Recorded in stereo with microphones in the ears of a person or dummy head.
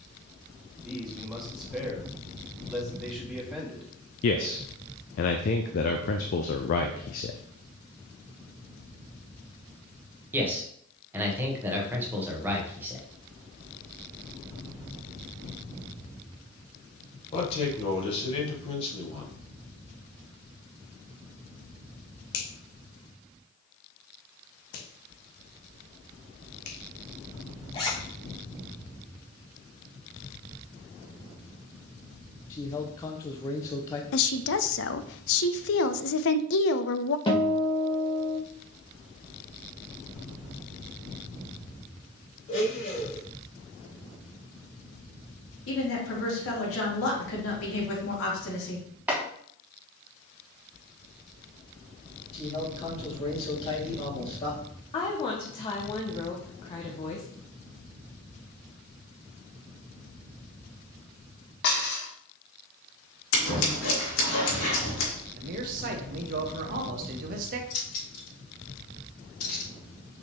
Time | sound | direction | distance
0.8 | a man speaking | 5° right (ahead or behind) | 3 m
4.2 | a man speaking | 45° left (ahead or behind) | 0.5 m
10.3 | a man speaking | 15° right (ahead or behind) | 1.6 m
17.3 | a man speaking | 35° left (ahead or behind) | 1.9 m
22.3 | a finger snap | 55° left (ahead or behind) | 1.6 m
27.7 | a zipper | 25° left (ahead or behind) | 1.5 m
32.5 | a man speaking | 15° left (ahead or behind) | 0.7 m
34.1 | a woman speaking | 70° left (ahead or behind) | 0.6 m
37.3 | a guitar | 30° left (ahead or behind) | 1.7 m
42.5 | a blender | 40° left (ahead or behind) | 4 m
45.7 | a woman speaking | 80° left | 3 m
49.1 | chopping | 10° right (ahead or behind) | 1.9 m
52.3 | a man speaking | 35° left (ahead or behind) | 3.5 m
54.9 | a woman speaking | 30° left (ahead or behind) | 1.2 m
61.6 | dishes clattering | 60° left (ahead or behind) | 1.5 m
63.3 | scissors | 85° left | 3 m
65.4 | a man speaking | 55° right (ahead or behind) | 1.0 m
67.7 | keys jangling | 50° left (ahead or behind) | 4.5 m